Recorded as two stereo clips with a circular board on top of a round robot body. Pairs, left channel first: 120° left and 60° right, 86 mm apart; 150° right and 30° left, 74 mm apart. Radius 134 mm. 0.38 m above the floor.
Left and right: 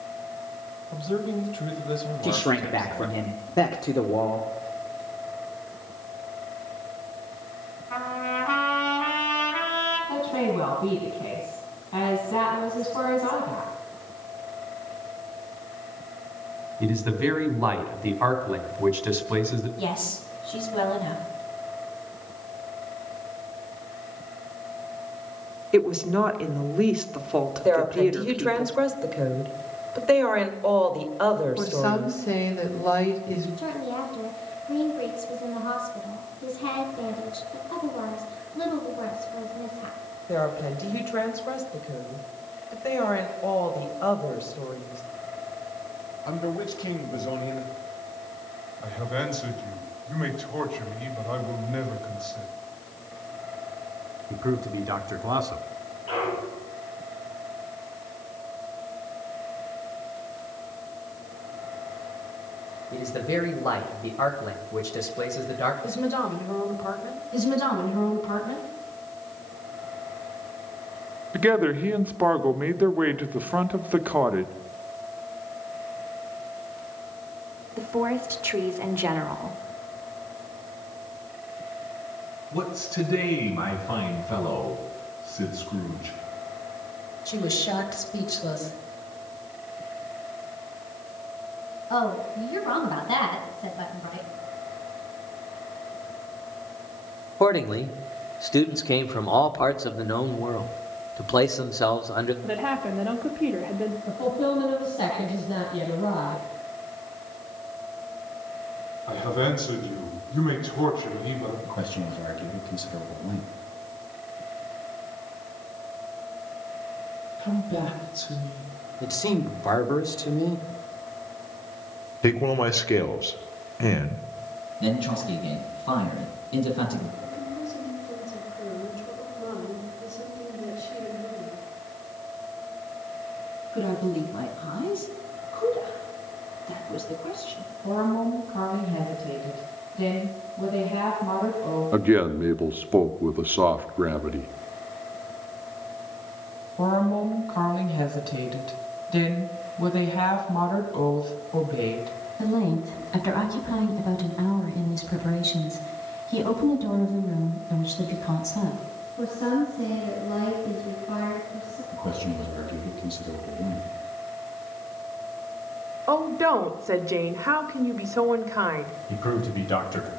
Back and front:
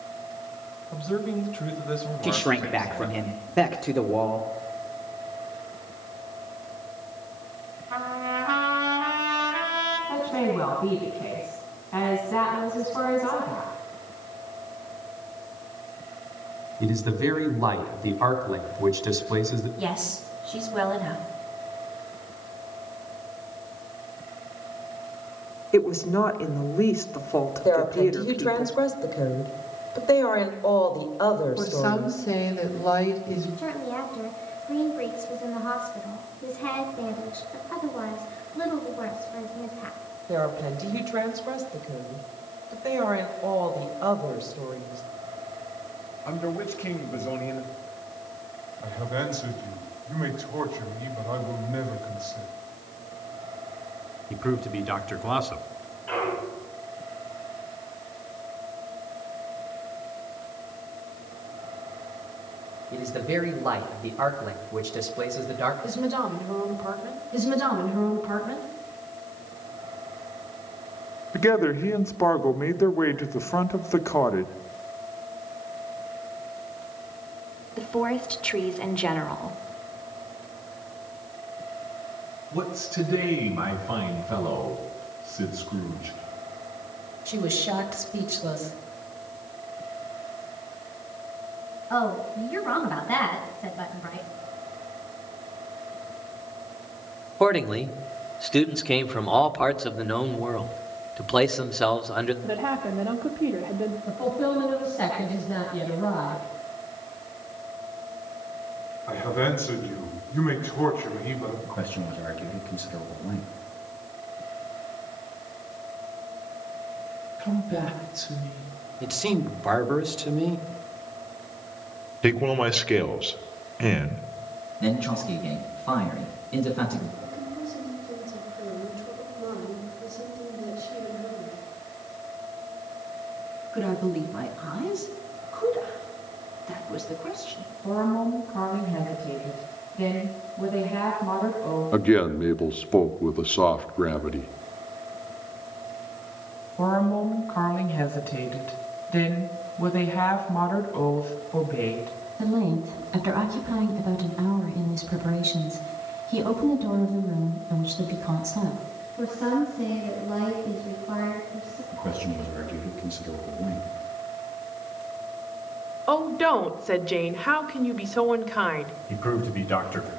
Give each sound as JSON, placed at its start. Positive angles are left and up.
{"t": 0.9, "sound": "a man speaking", "azimuth_deg": 135, "distance_m": 2.5}
{"t": 2.2, "sound": "a man speaking", "azimuth_deg": 125, "distance_m": 1.5}
{"t": 7.9, "sound": "a trumpet", "azimuth_deg": 55, "distance_m": 3.5}
{"t": 10.1, "sound": "a woman speaking", "azimuth_deg": 145, "distance_m": 6.0}
{"t": 16.8, "sound": "a man speaking", "azimuth_deg": 5, "distance_m": 2.5}
{"t": 19.8, "sound": "a woman speaking", "azimuth_deg": 105, "distance_m": 3.5}
{"t": 25.7, "sound": "a woman speaking", "azimuth_deg": -135, "distance_m": 1.5}
{"t": 27.6, "sound": "a woman speaking", "azimuth_deg": -140, "distance_m": 2.0}
{"t": 31.6, "sound": "a woman speaking", "azimuth_deg": 175, "distance_m": 2.5}
{"t": 33.6, "sound": "a woman speaking", "azimuth_deg": 135, "distance_m": 4.5}
{"t": 40.3, "sound": "a woman speaking", "azimuth_deg": 65, "distance_m": 2.5}
{"t": 46.2, "sound": "a man speaking", "azimuth_deg": 155, "distance_m": 2.5}
{"t": 48.8, "sound": "a man speaking", "azimuth_deg": 40, "distance_m": 2.5}
{"t": 54.3, "sound": "a man speaking", "azimuth_deg": -60, "distance_m": 1.4}
{"t": 56.1, "sound": "a clunk", "azimuth_deg": 135, "distance_m": 7.5}
{"t": 62.9, "sound": "a man speaking", "azimuth_deg": 70, "distance_m": 2.0}
{"t": 65.8, "sound": "a woman speaking", "azimuth_deg": 65, "distance_m": 3.0}
{"t": 67.3, "sound": "a woman speaking", "azimuth_deg": 80, "distance_m": 5.5}
{"t": 71.3, "sound": "a man speaking", "azimuth_deg": -120, "distance_m": 1.0}
{"t": 77.8, "sound": "a woman speaking", "azimuth_deg": -90, "distance_m": 1.3}
{"t": 82.5, "sound": "a man speaking", "azimuth_deg": 75, "distance_m": 6.0}
{"t": 87.2, "sound": "a woman speaking", "azimuth_deg": 80, "distance_m": 3.0}
{"t": 91.9, "sound": "a woman speaking", "azimuth_deg": 140, "distance_m": 5.0}
{"t": 97.4, "sound": "a man speaking", "azimuth_deg": 125, "distance_m": 1.2}
{"t": 102.4, "sound": "a woman speaking", "azimuth_deg": 15, "distance_m": 1.3}
{"t": 104.1, "sound": "a woman speaking", "azimuth_deg": 140, "distance_m": 4.0}
{"t": 109.1, "sound": "a man speaking", "azimuth_deg": 150, "distance_m": 5.0}
{"t": 111.6, "sound": "a man speaking", "azimuth_deg": 145, "distance_m": 3.5}
{"t": 117.4, "sound": "a woman speaking", "azimuth_deg": 110, "distance_m": 6.0}
{"t": 119.0, "sound": "a man speaking", "azimuth_deg": 110, "distance_m": 1.5}
{"t": 122.2, "sound": "a man speaking", "azimuth_deg": 105, "distance_m": 1.3}
{"t": 124.8, "sound": "a man speaking", "azimuth_deg": 135, "distance_m": 5.5}
{"t": 127.2, "sound": "a woman speaking", "azimuth_deg": 65, "distance_m": 6.5}
{"t": 133.7, "sound": "a woman speaking", "azimuth_deg": 110, "distance_m": 4.5}
{"t": 137.8, "sound": "a woman speaking", "azimuth_deg": 145, "distance_m": 4.0}
{"t": 141.9, "sound": "a man speaking", "azimuth_deg": -100, "distance_m": 1.0}
{"t": 146.8, "sound": "a woman speaking", "azimuth_deg": 145, "distance_m": 3.5}
{"t": 152.4, "sound": "a woman speaking", "azimuth_deg": 70, "distance_m": 4.0}
{"t": 159.2, "sound": "a woman speaking", "azimuth_deg": 105, "distance_m": 6.5}
{"t": 161.9, "sound": "a man speaking", "azimuth_deg": 100, "distance_m": 7.5}
{"t": 166.1, "sound": "a woman speaking", "azimuth_deg": -65, "distance_m": 1.2}
{"t": 169.1, "sound": "a man speaking", "azimuth_deg": 150, "distance_m": 3.5}